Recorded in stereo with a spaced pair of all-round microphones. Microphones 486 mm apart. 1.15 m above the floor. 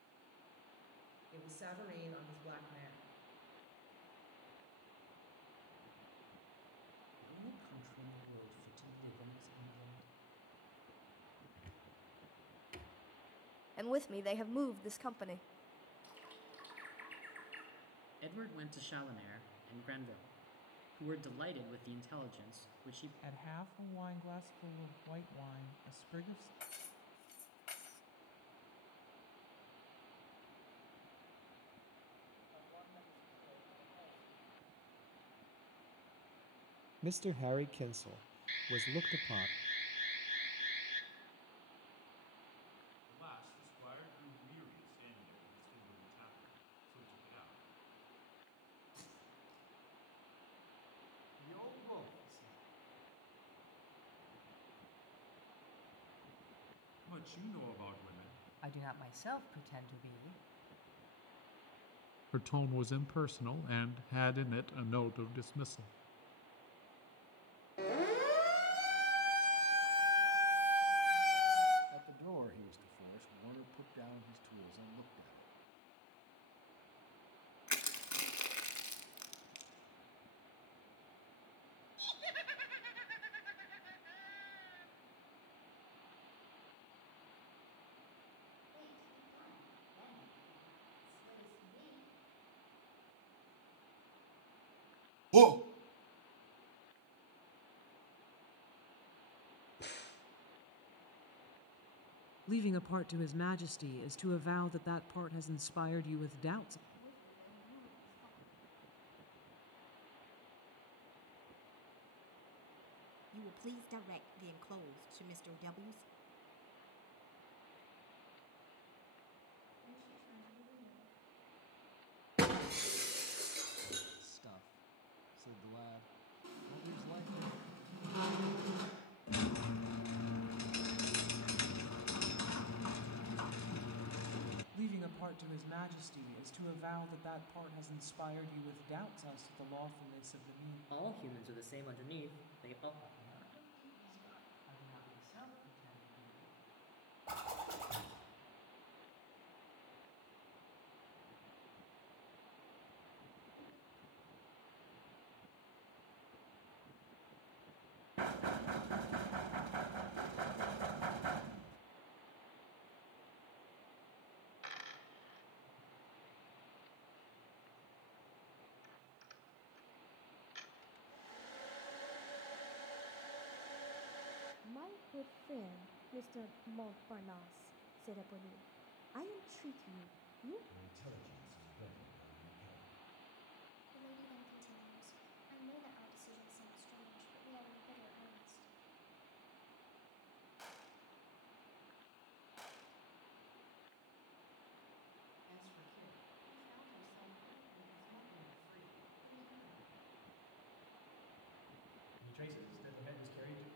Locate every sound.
1.3 s a woman speaking: 20° right (ahead or behind), 5 m
7.2 s a woman speaking: 85° right, 2.5 m
11.6 s a cupboard door: 15° right (ahead or behind), 1.3 m
13.8 s a woman speaking: centre (ahead or behind), 0.6 m
16.0 s a bird: 5° right (ahead or behind), 4.5 m
18.2 s a man speaking: 25° right (ahead or behind), 2 m
23.2 s a woman speaking: 65° left (ahead or behind), 0.8 m
26.6 s keys jangling: 75° left (ahead or behind), 0.8 m
32.5 s a man speaking: 80° left, 4 m
37.0 s a man speaking: 15° right (ahead or behind), 0.7 m
38.5 s an alarm: 40° right (ahead or behind), 2.5 m
43.1 s a man speaking: 35° right (ahead or behind), 5.5 m
48.9 s tape being pulled: 30° left (ahead or behind), 8.5 m
51.4 s a man speaking: 45° left (ahead or behind), 4.5 m
57.1 s a man speaking: 40° left (ahead or behind), 2.5 m
58.6 s a man speaking: 60° left (ahead or behind), 1.1 m
62.3 s a man speaking: 35° left (ahead or behind), 0.6 m
67.8 s a siren: 20° left (ahead or behind), 5 m; by 71.8 s 70° left (ahead or behind), 3.5 m
71.9 s a man speaking: 60° right (ahead or behind), 1.5 m
77.7 s crushing: 35° left (ahead or behind), 3 m
82.0 s laughter: 55° right (ahead or behind), 2 m
88.7 s a woman speaking: 70° left (ahead or behind), 7 m
95.3 s a shout: 60° right (ahead or behind), 0.7 m
99.8 s a crack: 20° left (ahead or behind), 1.8 m
102.5 s a woman speaking: 30° left (ahead or behind), 0.7 m
106.9 s a woman speaking: 45° left (ahead or behind), 2.5 m
113.3 s a woman speaking: 35° right (ahead or behind), 1.2 m
119.8 s a woman speaking: 30° right (ahead or behind), 7.5 m
122.4 s breaking glass: 20° right (ahead or behind), 6.5 m
124.2 s a man speaking: 45° right (ahead or behind), 1.3 m
126.4 s a squeak: 30° right (ahead or behind), 4.5 m
129.3 s a squeak: 35° left (ahead or behind), 0.6 m
134.7 s a woman speaking: 75° right (ahead or behind), 2.0 m
140.9 s a man speaking: 20° left (ahead or behind), 3 m
143.0 s a man speaking: 90° left, 5.5 m
144.7 s a man speaking: 55° left (ahead or behind), 9 m
147.3 s a zipper: 85° right, 5 m
153.5 s a whoosh: 75° left (ahead or behind), 3.5 m
158.2 s knocking: 70° right (ahead or behind), 0.9 m
164.6 s a dropped coin: 65° right (ahead or behind), 1.8 m
170.8 s a hair dryer: 70° right (ahead or behind), 2 m
174.6 s a woman speaking: 5° right (ahead or behind), 1.8 m
180.7 s a man speaking: 80° left, 3.5 m
183.9 s a woman speaking: 80° left, 3 m
190.6 s a gunshot: centre (ahead or behind), 2.5 m
195.5 s a woman speaking: 50° right (ahead or behind), 5 m
202.2 s a man speaking: 65° left (ahead or behind), 5 m